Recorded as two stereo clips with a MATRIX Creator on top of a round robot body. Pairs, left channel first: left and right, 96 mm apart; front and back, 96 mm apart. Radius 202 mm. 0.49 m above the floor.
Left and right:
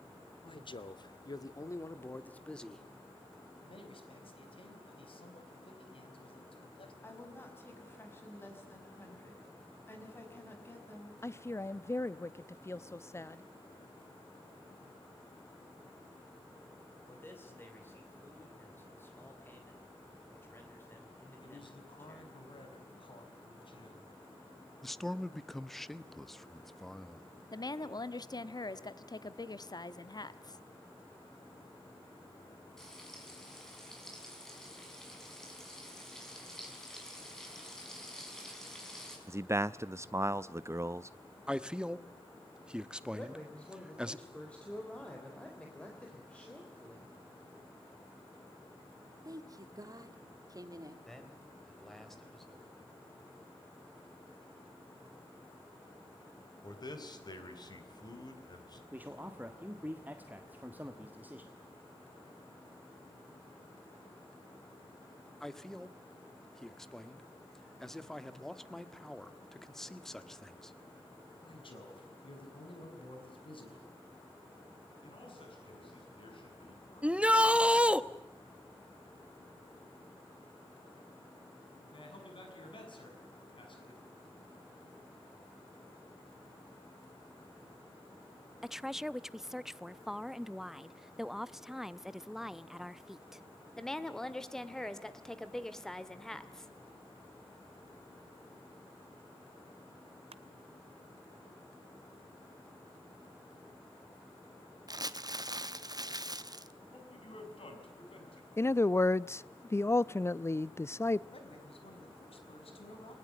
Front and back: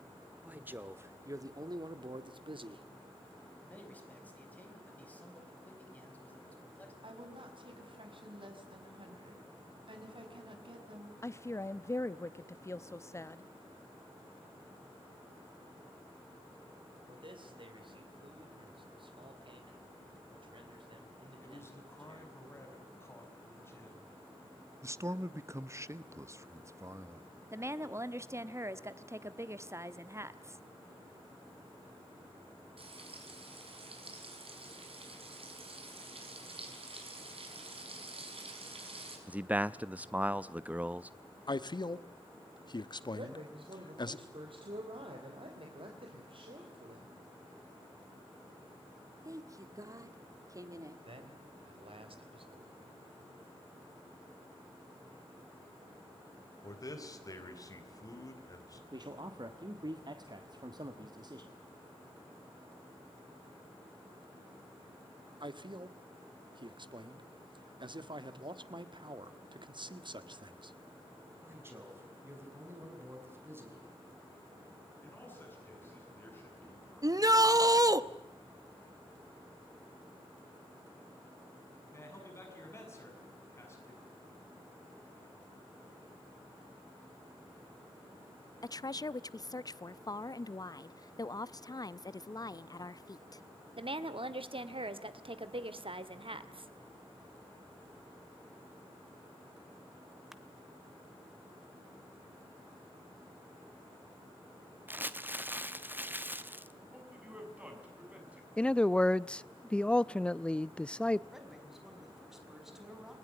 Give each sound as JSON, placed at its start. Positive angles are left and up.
{"t": 0.4, "sound": "a man speaking", "azimuth_deg": 105, "distance_m": 2.0}
{"t": 3.6, "sound": "a man speaking", "azimuth_deg": 75, "distance_m": 5.0}
{"t": 7.0, "sound": "a woman speaking", "azimuth_deg": 155, "distance_m": 5.5}
{"t": 11.2, "sound": "a woman speaking", "azimuth_deg": 45, "distance_m": 1.1}
{"t": 17.1, "sound": "a man speaking", "azimuth_deg": 155, "distance_m": 4.0}
{"t": 21.4, "sound": "a man speaking", "azimuth_deg": 65, "distance_m": 5.5}
{"t": 24.8, "sound": "a man speaking", "azimuth_deg": 175, "distance_m": 1.2}
{"t": 27.5, "sound": "a woman speaking", "azimuth_deg": 125, "distance_m": 1.4}
{"t": 32.8, "sound": "frying", "azimuth_deg": 175, "distance_m": 6.0}
{"t": 39.3, "sound": "a man speaking", "azimuth_deg": -120, "distance_m": 0.7}
{"t": 41.5, "sound": "a man speaking", "azimuth_deg": -10, "distance_m": 1.3}
{"t": 43.2, "sound": "a man speaking", "azimuth_deg": 170, "distance_m": 3.5}
{"t": 49.2, "sound": "a woman speaking", "azimuth_deg": -135, "distance_m": 2.5}
{"t": 51.0, "sound": "a man speaking", "azimuth_deg": 175, "distance_m": 4.0}
{"t": 56.6, "sound": "a man speaking", "azimuth_deg": 50, "distance_m": 4.0}
{"t": 58.9, "sound": "a man speaking", "azimuth_deg": -160, "distance_m": 1.9}
{"t": 65.4, "sound": "a man speaking", "azimuth_deg": 175, "distance_m": 1.9}
{"t": 71.4, "sound": "a man speaking", "azimuth_deg": 115, "distance_m": 6.0}
{"t": 75.0, "sound": "a man speaking", "azimuth_deg": 65, "distance_m": 8.0}
{"t": 77.0, "sound": "a shout", "azimuth_deg": -160, "distance_m": 1.4}
{"t": 81.9, "sound": "a man speaking", "azimuth_deg": 60, "distance_m": 8.0}
{"t": 88.6, "sound": "a woman speaking", "azimuth_deg": -5, "distance_m": 0.8}
{"t": 93.8, "sound": "a woman speaking", "azimuth_deg": 175, "distance_m": 2.0}
{"t": 100.3, "sound": "crushing", "azimuth_deg": -90, "distance_m": 0.8}
{"t": 104.9, "sound": "crumpling", "azimuth_deg": -120, "distance_m": 1.3}
{"t": 106.9, "sound": "a man speaking", "azimuth_deg": 105, "distance_m": 7.0}
{"t": 108.6, "sound": "a man speaking", "azimuth_deg": 70, "distance_m": 0.7}
{"t": 111.3, "sound": "a man speaking", "azimuth_deg": 95, "distance_m": 5.0}